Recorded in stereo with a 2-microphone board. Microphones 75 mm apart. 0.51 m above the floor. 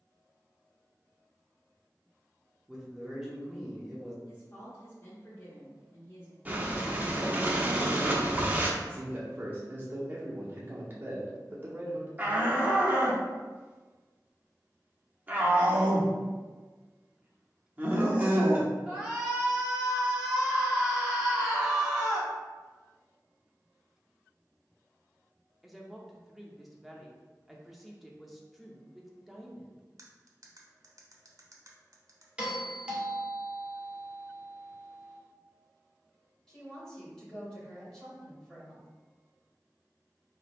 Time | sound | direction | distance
2.7 | a man speaking | 5° right (ahead or behind) | 1.2 m
4.2 | a woman speaking | 35° left (ahead or behind) | 1.2 m
6.5 | breathing | 25° right (ahead or behind) | 0.6 m
8.8 | a man speaking | 30° right (ahead or behind) | 1.1 m
12.2 | a shout | 25° right (ahead or behind) | 1.0 m
18.9 | a shout | 10° right (ahead or behind) | 1.3 m
25.6 | a woman speaking | centre (ahead or behind) | 0.7 m
30.0 | cutlery clinking | 55° right (ahead or behind) | 0.9 m
32.4 | a doorbell | 15° right (ahead or behind) | 1.1 m
36.5 | a woman speaking | 5° left (ahead or behind) | 1.8 m